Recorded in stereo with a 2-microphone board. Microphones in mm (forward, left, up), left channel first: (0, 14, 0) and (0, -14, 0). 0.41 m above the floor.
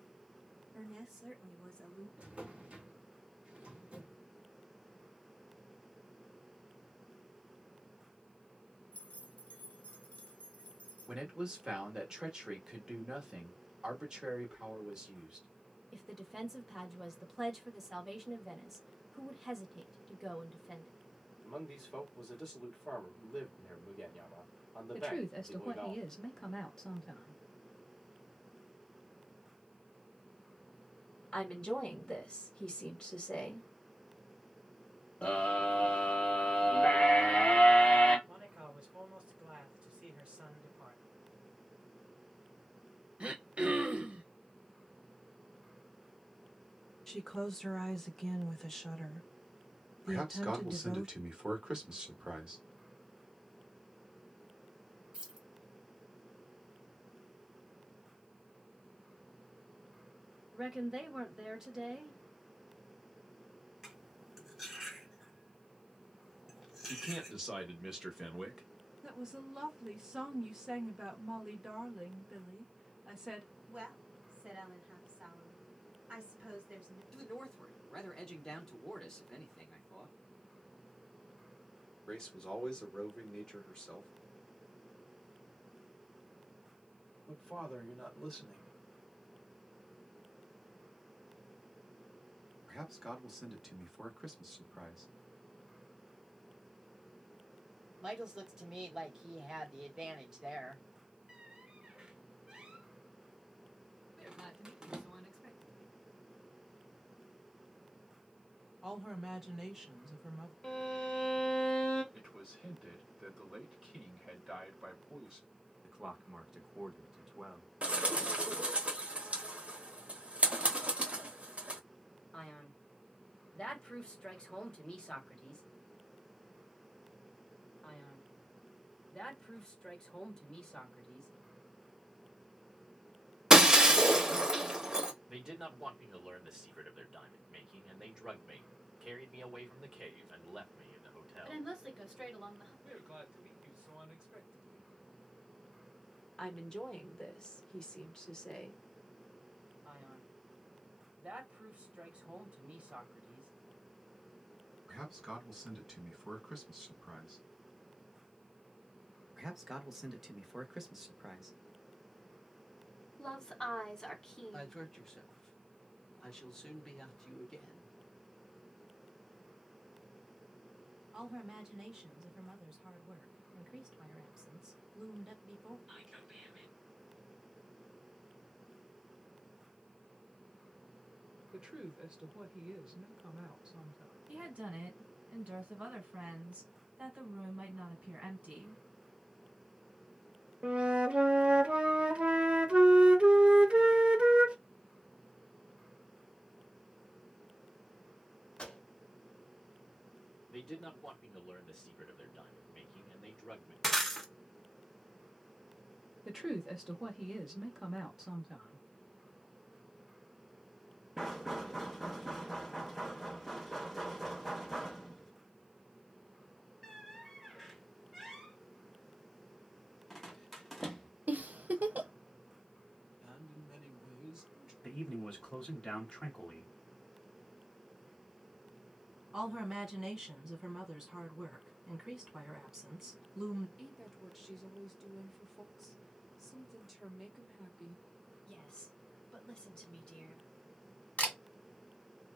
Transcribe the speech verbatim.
Ernest certainly was a Luther. When it was found that treachery could do nothing, arbitrary power was used. If the defense of Padua is the pledge for the salvation of Venice, who would hesitate to go and defend it? Among these folk was a dissolute farmer who lived near Mugenyama on the, the bank. The truth as to what he is may come out sometime. I'm enjoying this, he seemed to say. Uh... Monica was almost glad to see her son depart. She closed her eyes again with a shudder. The Perhaps God will send it to me for a Christmas surprise. Reckon they weren't there today? You can't, decided Mister Fenwick. That was a lovely song you sang about Molly Darling, Billy. I said, well, said Ellen half sourly. I suppose there's no... To the northward, rather edging down toward us, if anything, I thought. Grace was always a roving nature herself. But Father, you're not listening. Perhaps God will send it to me for a Christmas surprise. Michaels looks to me like he had the advantage there. We're glad to meet you so unexpectedly. All her imaginations of her mother. It was hinted that the late king had died by poison. The clock marked a quarter to twelve. Ion. That proof strikes home to me, Socrates. Ion. That proof strikes home to me, Socrates. They did not want me to learn the secret of their diamond making, and they drugged me, carried me away from the cave, and left me in the hotel. And unless they go straight along the... We're glad to meet you so unexpectedly. I'm enjoying this, he seemed to say. Ion. That proof strikes home to me, Socrates. Perhaps God will send it to me for a Christmas surprise. Perhaps God will send it to me for a Christmas surprise. Love's eyes are keen. Divert yourself. I shall soon be at you again. All her imaginations of her mother's hard work, increased by her absence, loomed up before my companion. The truth as to what he is may come out sometime. He had done it, in dearth of other friends, that the room might not appear empty. They did not want me to learn the secret of their diamond making, and they drugged me. The truth as to what he is may come out sometime. The evening was closing down tranquilly. All her imaginations of her mother's hard work, increased by her absence, loomed... Ain't that what she's always doing for folks? Something to make 'em happy. Yes, but listen to me, dear.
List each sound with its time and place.
0.7 s a woman speaking: 30° right (ahead or behind), 1.0 m; by 2.1 s 35° left (ahead or behind), 1.2 m
2.2 s a drawer: 45° right (ahead or behind), 0.9 m
8.9 s keys jangling: 45° left (ahead or behind), 1.3 m
11.1 s a man speaking: 25° right (ahead or behind), 1.0 m
15.9 s a woman speaking: 10° right (ahead or behind), 0.7 m
21.4 s a man speaking: 5° left (ahead or behind), 1.4 m
24.9 s a woman speaking: 15° left (ahead or behind), 0.8 m
31.3 s a woman speaking: 25° left (ahead or behind), 1.4 m
35.2 s a scream: 45° left (ahead or behind), 1.3 m
38.3 s a man speaking: 40° right (ahead or behind), 1.4 m
43.2 s throat clearing: 45° right (ahead or behind), 0.7 m
47.1 s a woman speaking: 10° left (ahead or behind), 0.8 m
50.1 s a man speaking: 30° right (ahead or behind), 1.2 m
55.1 s keys jangling: 35° right (ahead or behind), 1.1 m
60.5 s a woman speaking: 20° right (ahead or behind), 0.8 m
63.8 s cutlery clinking: 10° right (ahead or behind), 1.3 m
66.9 s a man speaking: 20° right (ahead or behind), 0.9 m
69.0 s a woman speaking: 20° right (ahead or behind), 0.8 m
73.7 s a woman speaking: 40° right (ahead or behind), 1.7 m
77.1 s a man speaking: 15° left (ahead or behind), 0.9 m
82.1 s a man speaking: 20° left (ahead or behind), 1.0 m
87.3 s a man speaking: 10° left (ahead or behind), 1.4 m
92.7 s a man speaking: 5° right (ahead or behind), 0.9 m
98.0 s a woman speaking: 20° right (ahead or behind), 1.0 m
101.3 s a squeak: 30° right (ahead or behind), 0.5 m
104.2 s a man speaking: 10° right (ahead or behind), 1.8 m
108.8 s a woman speaking: 10° right (ahead or behind), 0.8 m
110.6 s a violin: 25° left (ahead or behind), 0.6 m
112.1 s a man speaking: 20° right (ahead or behind), 1.6 m
115.8 s a man speaking: 15° right (ahead or behind), 0.8 m
117.8 s a bird: 50° right (ahead or behind), 0.7 m
122.3 s a man speaking: 30° left (ahead or behind), 1.3 m
127.8 s a man speaking: 20° left (ahead or behind), 1.1 m
133.5 s breaking glass: 20° right (ahead or behind), 0.6 m
135.3 s a man speaking: 20° right (ahead or behind), 1.2 m
141.4 s a woman speaking: 5° right (ahead or behind), 1.7 m
142.8 s a man speaking: 30° right (ahead or behind), 1.6 m
146.4 s a woman speaking: 25° left (ahead or behind), 1.0 m
149.8 s a man speaking: 40° right (ahead or behind), 1.5 m
154.9 s a man speaking: 10° right (ahead or behind), 1.8 m
159.4 s a man speaking: 10° right (ahead or behind), 0.9 m
163.2 s a woman speaking: 20° left (ahead or behind), 1.3 m
164.5 s a man speaking: 15° left (ahead or behind), 0.9 m
171.1 s a woman speaking: 20° right (ahead or behind), 0.9 m
175.9 s whispering: 5° right (ahead or behind), 1.7 m
181.5 s a woman speaking: 30° right (ahead or behind), 1.0 m
184.3 s a woman speaking: 55° right (ahead or behind), 1.5 m
190.6 s a flute: 40° right (ahead or behind), 0.5 m
198.6 s a pop: 30° left (ahead or behind), 1.5 m
200.5 s a man speaking: 20° left (ahead or behind), 0.8 m
203.8 s breaking glass: 5° left (ahead or behind), 0.7 m
206.2 s a woman speaking: 10° right (ahead or behind), 0.8 m
211.2 s knocking: centre (ahead or behind), 0.7 m
216.8 s a squeak: centre (ahead or behind), 0.9 m
221.3 s a giggle: 85° right, 0.5 m
223.2 s a man speaking: 20° right (ahead or behind), 1.5 m
224.8 s a man speaking: 20° left (ahead or behind), 1.5 m
229.3 s a woman speaking: 15° right (ahead or behind), 1.7 m
233.8 s a woman speaking: centre (ahead or behind), 0.9 m
238.5 s a woman speaking: 30° left (ahead or behind), 1.4 m
241.2 s a camera shutter: 60° left (ahead or behind), 1.3 m